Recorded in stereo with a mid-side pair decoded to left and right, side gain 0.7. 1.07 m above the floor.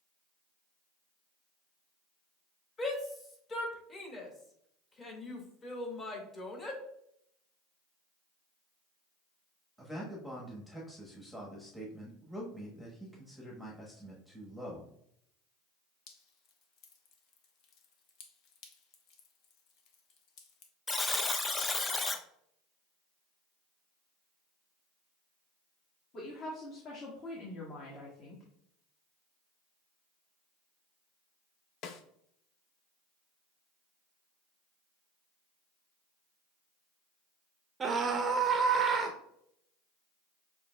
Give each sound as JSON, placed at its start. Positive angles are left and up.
{"t": 2.8, "sound": "a shout", "azimuth_deg": 30, "distance_m": 2.0}
{"t": 9.8, "sound": "a man speaking", "azimuth_deg": 5, "distance_m": 1.2}
{"t": 16.1, "sound": "dripping", "azimuth_deg": 60, "distance_m": 0.8}
{"t": 20.9, "sound": "a buzzer", "azimuth_deg": 20, "distance_m": 0.6}
{"t": 26.1, "sound": "a woman speaking", "azimuth_deg": 35, "distance_m": 1.5}
{"t": 31.8, "sound": "a snare drum", "azimuth_deg": 55, "distance_m": 0.6}
{"t": 37.8, "sound": "a scream", "azimuth_deg": -25, "distance_m": 0.6}